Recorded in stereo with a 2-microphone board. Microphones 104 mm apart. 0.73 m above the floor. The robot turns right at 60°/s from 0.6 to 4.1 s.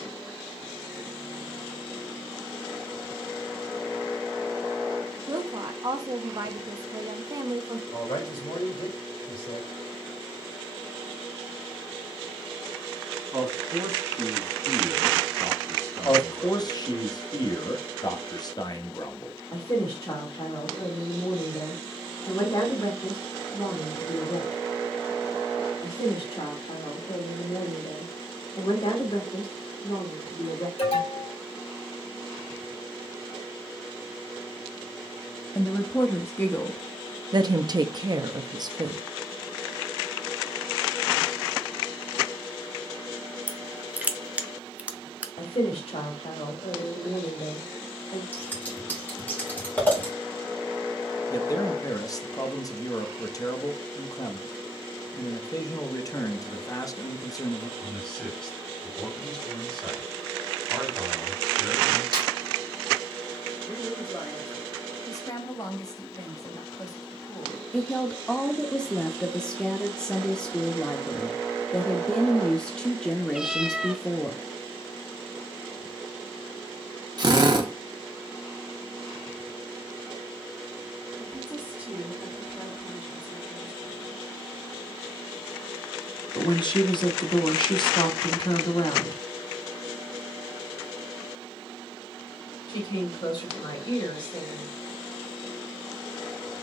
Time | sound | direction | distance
5.3 | a woman speaking | 40° right (ahead or behind) | 0.8 m
7.9 | a man speaking | 55° left (ahead or behind) | 2.5 m
13.3 | a man speaking | 30° right (ahead or behind) | 1.4 m
16.1 | a man speaking | 40° left (ahead or behind) | 0.8 m
19.5 | a woman speaking | 40° left (ahead or behind) | 1.7 m
25.8 | a woman speaking | 60° left (ahead or behind) | 1.8 m
30.8 | an alarm | 70° left (ahead or behind) | 1.7 m
35.5 | a woman speaking | 25° left (ahead or behind) | 0.6 m
37.3 | a woman speaking | 40° right (ahead or behind) | 0.5 m
43.5 | crushing | 15° right (ahead or behind) | 0.5 m
45.4 | a woman speaking | 70° left (ahead or behind) | 1.8 m
48.3 | scissors | 20° left (ahead or behind) | 1.6 m
51.3 | a man speaking | 35° left (ahead or behind) | 0.7 m
57.8 | a man speaking | 10° left (ahead or behind) | 2 m
62.1 | a snare drum | 45° right (ahead or behind) | 1.2 m
63.6 | a man speaking | 20° left (ahead or behind) | 1.8 m
65.1 | a woman speaking | 35° left (ahead or behind) | 1.1 m
67.7 | a woman speaking | 10° left (ahead or behind) | 0.6 m
73.3 | a cat meowing | 5° right (ahead or behind) | 0.5 m
77.2 | a drill | 45° right (ahead or behind) | 0.9 m
81.2 | a woman speaking | 15° right (ahead or behind) | 1.8 m
86.3 | a woman speaking | 50° left (ahead or behind) | 0.8 m
92.7 | a woman speaking | 45° left (ahead or behind) | 3 m